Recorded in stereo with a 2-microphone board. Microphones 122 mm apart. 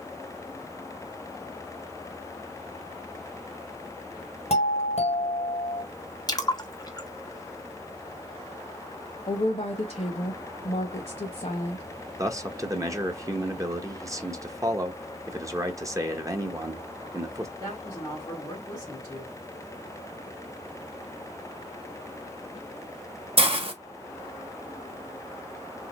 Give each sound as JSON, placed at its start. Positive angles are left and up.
{"t": 4.5, "sound": "a doorbell", "side_deg": 50, "distance_m": 1.5}
{"t": 6.3, "sound": "a splash", "side_deg": 30, "distance_m": 0.7}
{"t": 9.3, "sound": "a woman speaking", "side_deg": 55, "distance_m": 1.0}
{"t": 12.2, "sound": "a man speaking", "side_deg": -25, "distance_m": 0.6}
{"t": 17.6, "sound": "a woman speaking", "side_deg": 20, "distance_m": 2.5}
{"t": 23.4, "sound": "a hiss", "side_deg": -45, "distance_m": 0.8}